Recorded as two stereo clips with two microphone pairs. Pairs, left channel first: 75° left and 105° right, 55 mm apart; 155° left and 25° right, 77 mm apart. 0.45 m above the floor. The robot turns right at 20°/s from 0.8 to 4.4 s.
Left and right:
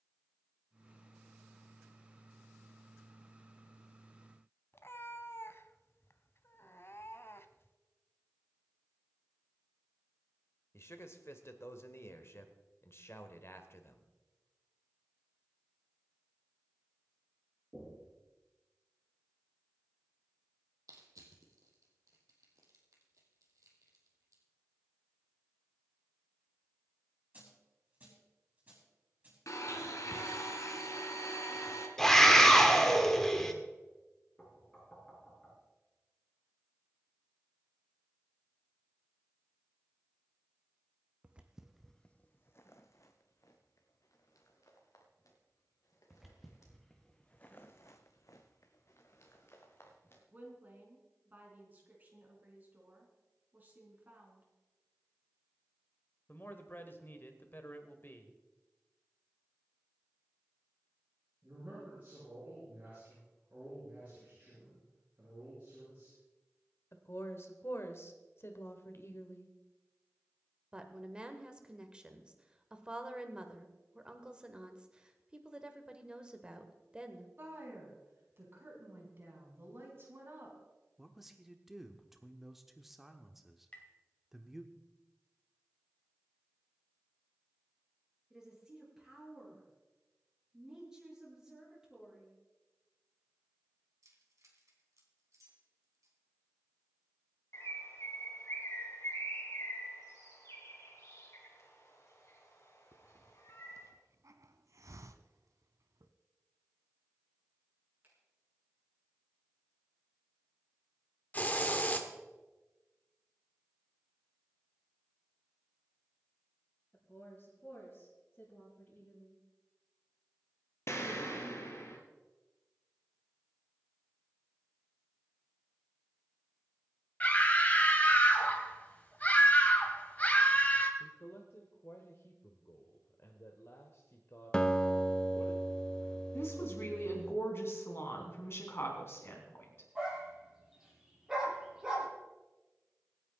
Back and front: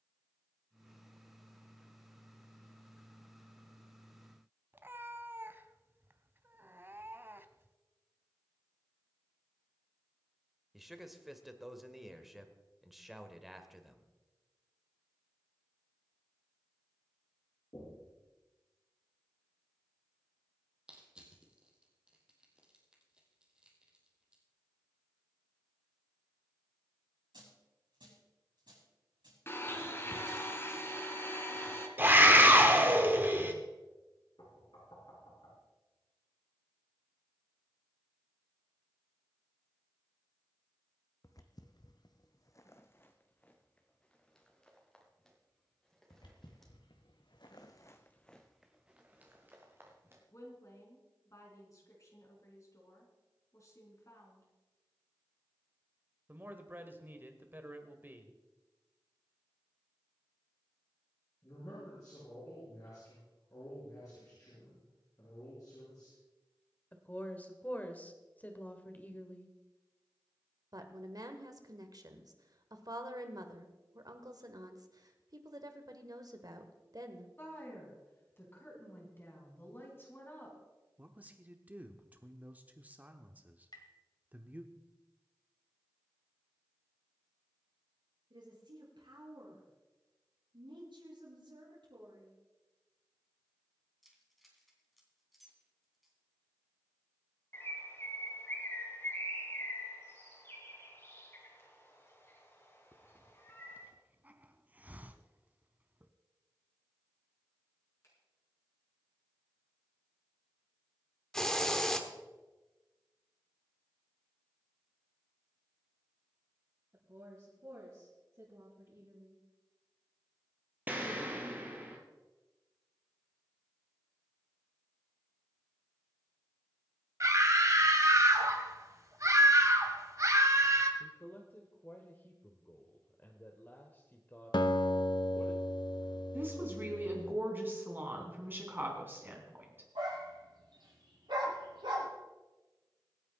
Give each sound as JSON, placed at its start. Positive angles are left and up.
{"t": 4.7, "sound": "a cat meowing", "azimuth_deg": 35, "distance_m": 0.7}
{"t": 10.7, "sound": "a man speaking", "azimuth_deg": 60, "distance_m": 1.4}
{"t": 17.7, "sound": "knocking", "azimuth_deg": -170, "distance_m": 7.0}
{"t": 20.9, "sound": "crushing", "azimuth_deg": -100, "distance_m": 3.0}
{"t": 27.3, "sound": "a dropped coin", "azimuth_deg": -45, "distance_m": 6.5}
{"t": 29.5, "sound": "a blender", "azimuth_deg": 95, "distance_m": 1.7}
{"t": 32.0, "sound": "a scream", "azimuth_deg": 5, "distance_m": 1.5}
{"t": 34.4, "sound": "knocking", "azimuth_deg": 150, "distance_m": 5.5}
{"t": 41.2, "sound": "footsteps", "azimuth_deg": -165, "distance_m": 1.1}
{"t": 46.1, "sound": "footsteps", "azimuth_deg": 175, "distance_m": 3.0}
{"t": 50.3, "sound": "a woman speaking", "azimuth_deg": -155, "distance_m": 4.0}
{"t": 56.3, "sound": "a man speaking", "azimuth_deg": 35, "distance_m": 1.7}
{"t": 61.4, "sound": "a man speaking", "azimuth_deg": -165, "distance_m": 7.5}
{"t": 66.9, "sound": "a woman speaking", "azimuth_deg": 90, "distance_m": 1.7}
{"t": 70.7, "sound": "a woman speaking", "azimuth_deg": -35, "distance_m": 1.6}
{"t": 77.4, "sound": "a woman speaking", "azimuth_deg": -145, "distance_m": 4.5}
{"t": 81.0, "sound": "a man speaking", "azimuth_deg": -25, "distance_m": 1.0}
{"t": 83.7, "sound": "tapping", "azimuth_deg": 140, "distance_m": 2.0}
{"t": 88.3, "sound": "a woman speaking", "azimuth_deg": -20, "distance_m": 7.5}
{"t": 94.0, "sound": "keys jangling", "azimuth_deg": -115, "distance_m": 3.0}
{"t": 97.5, "sound": "a bird", "azimuth_deg": 100, "distance_m": 3.5}
{"t": 102.9, "sound": "a hiss", "azimuth_deg": -90, "distance_m": 0.9}
{"t": 108.0, "sound": "a finger snap", "azimuth_deg": -155, "distance_m": 5.5}
{"t": 111.3, "sound": "a hiss", "azimuth_deg": 80, "distance_m": 1.2}
{"t": 116.9, "sound": "a woman speaking", "azimuth_deg": 20, "distance_m": 8.0}
{"t": 120.9, "sound": "an explosion", "azimuth_deg": 45, "distance_m": 2.0}
{"t": 127.2, "sound": "a scream", "azimuth_deg": 20, "distance_m": 2.0}
{"t": 131.0, "sound": "a man speaking", "azimuth_deg": 95, "distance_m": 1.3}
{"t": 134.5, "sound": "a guitar", "azimuth_deg": 150, "distance_m": 0.6}
{"t": 136.3, "sound": "a woman speaking", "azimuth_deg": 40, "distance_m": 3.5}
{"t": 139.9, "sound": "a dog barking", "azimuth_deg": -25, "distance_m": 5.5}